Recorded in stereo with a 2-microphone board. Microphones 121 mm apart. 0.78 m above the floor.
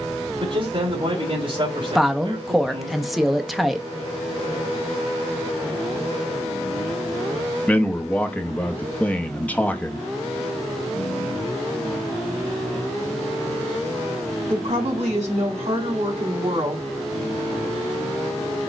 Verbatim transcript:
But just then the boy began to suffer. Bottle, cork, and seal it tight. Men were walking about the plane and talking. There probably is no harder work in the world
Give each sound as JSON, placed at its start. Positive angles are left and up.
{"t": 0.4, "sound": "a man speaking", "side_deg": -45, "distance_m": 2.5}
{"t": 1.9, "sound": "a woman speaking", "side_deg": 0, "distance_m": 0.6}
{"t": 7.7, "sound": "a man speaking", "side_deg": 10, "distance_m": 0.7}
{"t": 14.5, "sound": "a woman speaking", "side_deg": -65, "distance_m": 2.5}